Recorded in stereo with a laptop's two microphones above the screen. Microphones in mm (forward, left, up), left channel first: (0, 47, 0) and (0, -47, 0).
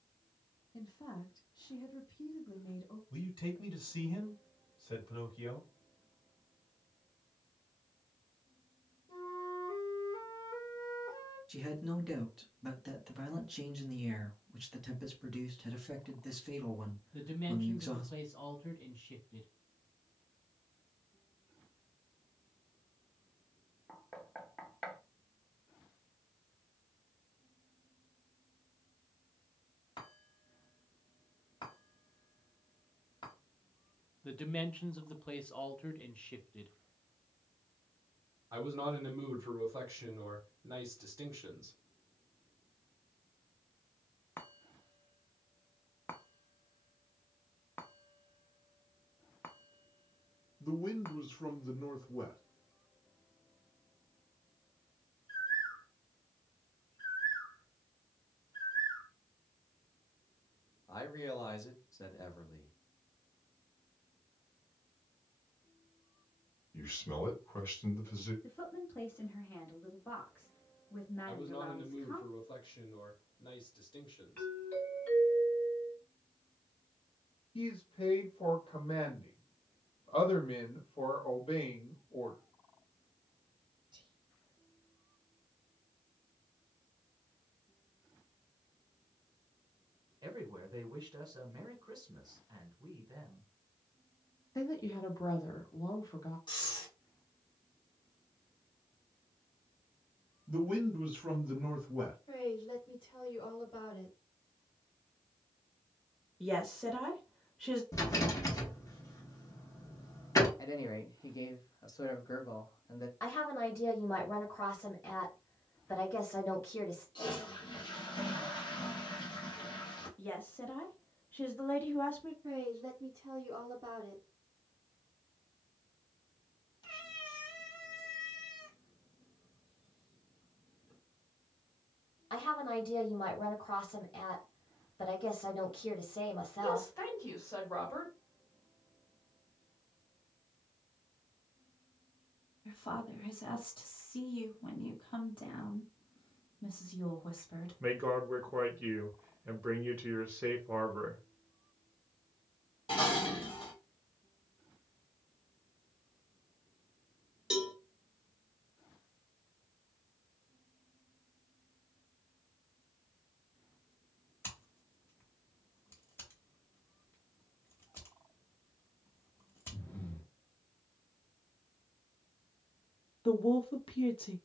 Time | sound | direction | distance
0.7 | a woman speaking | 50° left (ahead or behind) | 0.8 m
3.1 | a man speaking | 55° left (ahead or behind) | 1.3 m
9.1 | a flute | 45° left (ahead or behind) | 0.6 m
11.5 | a man speaking | centre (ahead or behind) | 0.7 m
17.1 | a man speaking | 30° left (ahead or behind) | 1.3 m
23.9 | knocking | 10° left (ahead or behind) | 0.7 m
30.0 | a chime | 60° left (ahead or behind) | 1.2 m
34.2 | a man speaking | 10° left (ahead or behind) | 0.5 m
38.5 | a man speaking | 30° right (ahead or behind) | 0.8 m
44.4 | a chime | 20° left (ahead or behind) | 0.5 m
50.6 | a man speaking | 40° left (ahead or behind) | 1.1 m
55.3 | a bird | 50° left (ahead or behind) | 1.1 m
60.9 | a man speaking | 35° left (ahead or behind) | 0.6 m
66.7 | a man speaking | 25° left (ahead or behind) | 1.1 m
68.4 | a woman speaking | 25° left (ahead or behind) | 0.8 m
71.3 | a man speaking | 60° left (ahead or behind) | 1.1 m
74.4 | a doorbell | 15° left (ahead or behind) | 1.4 m
77.5 | a man speaking | 80° left | 0.9 m
83.9 | whispering | 55° right (ahead or behind) | 0.8 m
90.2 | a man speaking | 45° right (ahead or behind) | 0.8 m
94.5 | a woman speaking | 40° left (ahead or behind) | 0.8 m
96.5 | breathing | 55° left (ahead or behind) | 1.4 m
100.5 | a man speaking | 10° right (ahead or behind) | 0.8 m
102.3 | a woman speaking | 55° left (ahead or behind) | 1.3 m
106.4 | a woman speaking | centre (ahead or behind) | 0.5 m
107.9 | a rattle | 35° left (ahead or behind) | 0.7 m
110.6 | a man speaking | 40° left (ahead or behind) | 0.6 m
113.2 | a woman speaking | 35° left (ahead or behind) | 1.0 m
117.2 | a toilet flushing | 55° left (ahead or behind) | 0.8 m
120.2 | a woman speaking | 20° left (ahead or behind) | 0.7 m
122.4 | a woman speaking | 40° right (ahead or behind) | 0.5 m
126.8 | a cat meowing | 50° left (ahead or behind) | 1.5 m
132.3 | a woman speaking | 65° left (ahead or behind) | 1.3 m
136.6 | a woman speaking | 30° left (ahead or behind) | 1.1 m
142.7 | a woman speaking | 65° left (ahead or behind) | 1.0 m
147.8 | a man speaking | 20° right (ahead or behind) | 0.6 m
152.9 | dishes clattering | 70° left (ahead or behind) | 1.3 m
157.5 | a cowbell | 5° right (ahead or behind) | 0.5 m
164.4 | scissors | 20° left (ahead or behind) | 0.9 m
169.7 | breathing | 20° left (ahead or behind) | 0.6 m
173.2 | a woman speaking | 70° left (ahead or behind) | 0.5 m